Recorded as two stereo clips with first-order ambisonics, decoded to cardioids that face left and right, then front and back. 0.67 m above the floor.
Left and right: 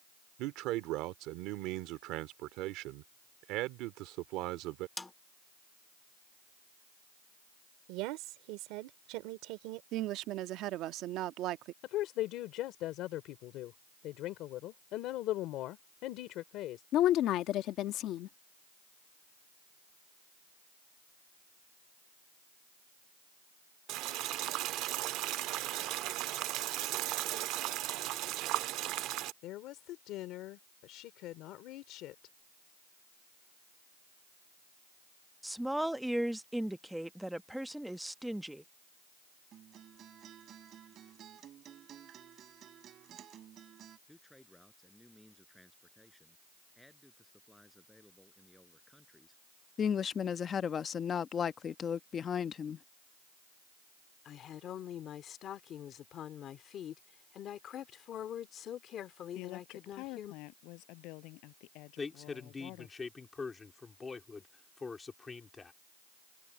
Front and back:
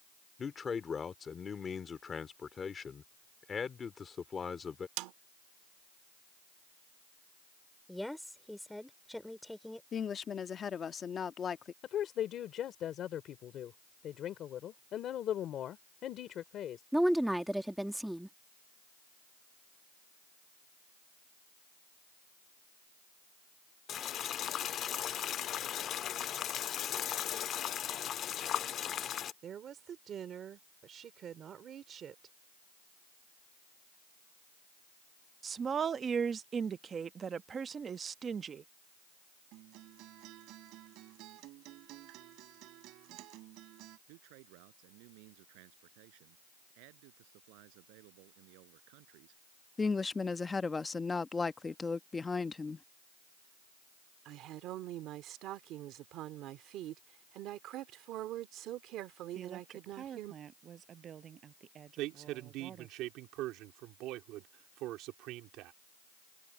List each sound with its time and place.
0.4 s a man speaking: 70° right
5.0 s a snare drum: 170° left
7.9 s a woman speaking: 90° right
9.9 s a woman speaking: 60° right
11.8 s a woman speaking: 55° left
16.9 s a woman speaking: 95° left
23.9 s boiling: 55° right
29.4 s a woman speaking: 125° left
35.4 s a woman speaking: 175° right
39.5 s a guitar: 145° right
44.1 s a man speaking: 175° left
49.8 s a woman speaking: 65° left
54.2 s a woman speaking: 145° left
59.3 s a woman speaking: 120° left
62.0 s a man speaking: 160° left